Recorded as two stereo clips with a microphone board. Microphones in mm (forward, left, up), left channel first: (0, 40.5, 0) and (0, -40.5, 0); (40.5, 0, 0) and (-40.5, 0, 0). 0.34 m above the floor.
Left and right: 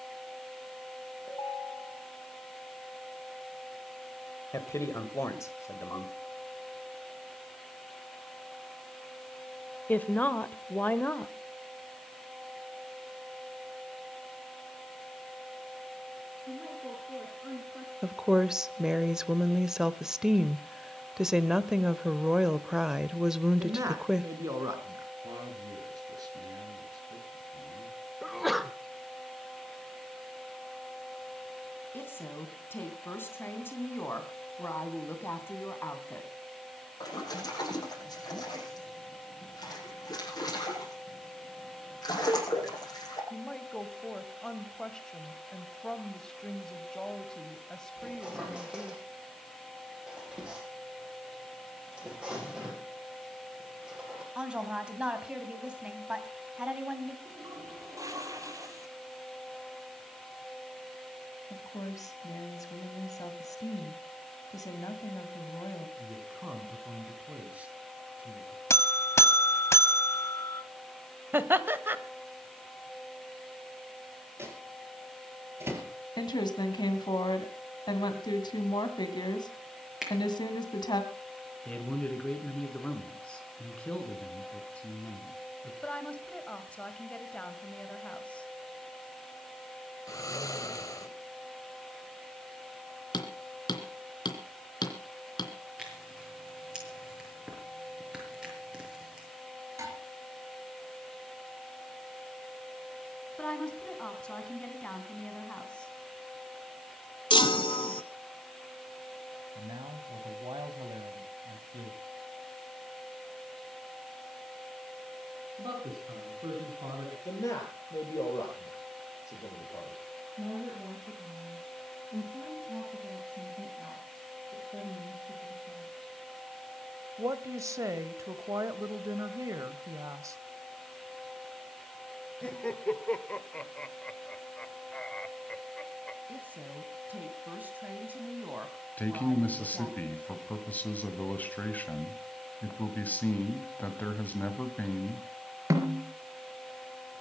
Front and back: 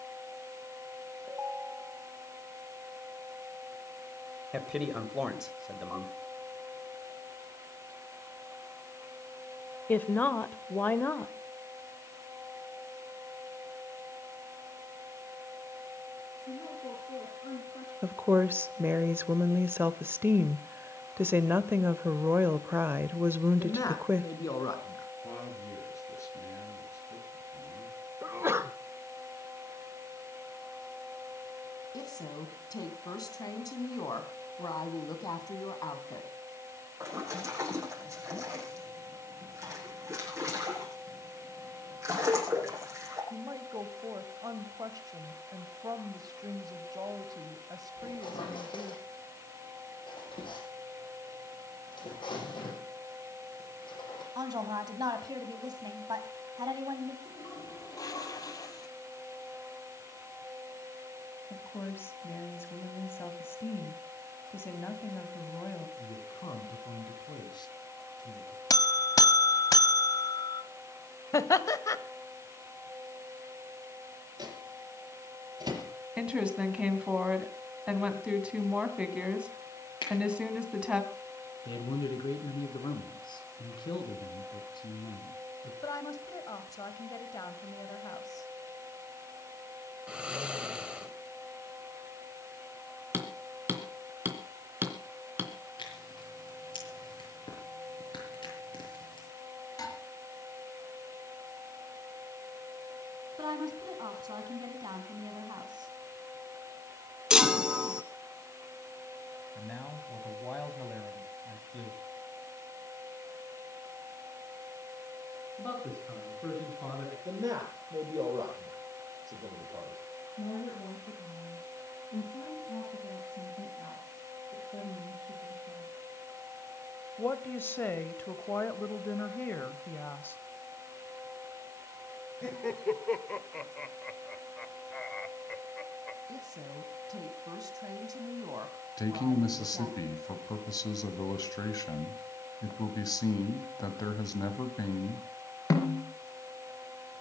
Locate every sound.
1.3 s a ringtone: 110° left, 6 m
4.5 s a man speaking: 105° left, 1.8 m
9.9 s a woman speaking: 45° left, 1.0 m
16.5 s a woman speaking: 5° right, 4.5 m
18.0 s a woman speaking: 165° right, 0.9 m
23.6 s a man speaking: 45° right, 3 m
25.2 s a man speaking: 55° right, 5.5 m
28.2 s a sneeze: straight behind, 1.0 m
31.9 s a woman speaking: 30° left, 3 m
37.0 s a splash: 130° left, 8 m
43.3 s a woman speaking: 170° left, 1.8 m
48.0 s a squeak: 10° right, 8 m
54.4 s a woman speaking: 165° right, 3 m
57.2 s a toilet flushing: 40° right, 2 m
61.5 s a woman speaking: 55° left, 2.5 m
66.0 s a man speaking: 20° right, 3 m
68.7 s a buzzer: 35° left, 0.8 m
71.3 s laughter: 35° right, 1.3 m
74.4 s a microwave: 150° right, 5.5 m
76.2 s a woman speaking: 105° left, 2.5 m
80.0 s a finger snap: 5° right, 6 m
81.7 s a man speaking: 15° left, 4 m
85.8 s a woman speaking: 20° left, 1.9 m
90.1 s snoring: 110° left, 1.6 m
93.1 s hammering: 120° left, 3 m
95.8 s tearing paper: 10° right, 7 m
99.8 s dishes clattering: 40° right, 4 m
103.4 s a woman speaking: 165° left, 3 m
107.3 s a chime: 100° left, 1.1 m
109.5 s a man speaking: 80° right, 3 m
115.6 s a man speaking: 70° right, 4 m
117.2 s a man speaking: 140° left, 6 m
120.4 s a woman speaking: 10° right, 8 m
127.2 s a woman speaking: 55° right, 1.4 m
132.4 s laughter: 50° left, 1.4 m
136.3 s a woman speaking: 155° right, 1.9 m
139.0 s a man speaking: 25° left, 2.0 m
145.7 s a snare drum: 40° right, 3.5 m